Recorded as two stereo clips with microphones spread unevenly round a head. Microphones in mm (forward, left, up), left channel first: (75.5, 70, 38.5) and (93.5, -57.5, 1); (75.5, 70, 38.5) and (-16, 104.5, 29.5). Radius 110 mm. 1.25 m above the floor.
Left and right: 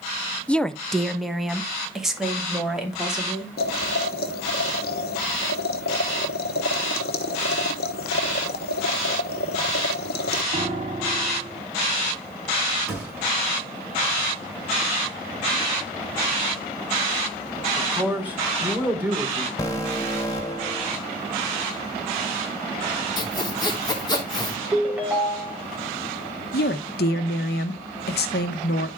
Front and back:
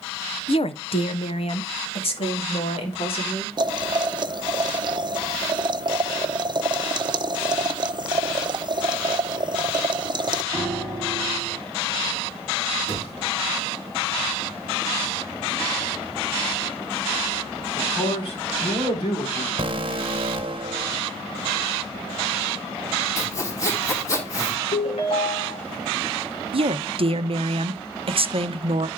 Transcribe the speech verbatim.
You're a dear, Miriam, exclaimed Nora impulsively. Of course, you will do with you. You're a dear, Miriam, exclaimed Nora.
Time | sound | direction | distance
0.5 | a woman speaking | 15° left | 0.6 m
3.6 | boiling | 115° left | 0.8 m
10.5 | a piano | 110° right | 1.0 m
12.9 | a thud | 5° right | 4.5 m
17.8 | a man speaking | 5° right | 3.5 m
19.6 | an alarm | 175° left | 1.3 m
23.2 | sawing | 35° left | 3 m
24.7 | a ringtone | straight ahead | 2 m
26.5 | a woman speaking | 130° left | 0.7 m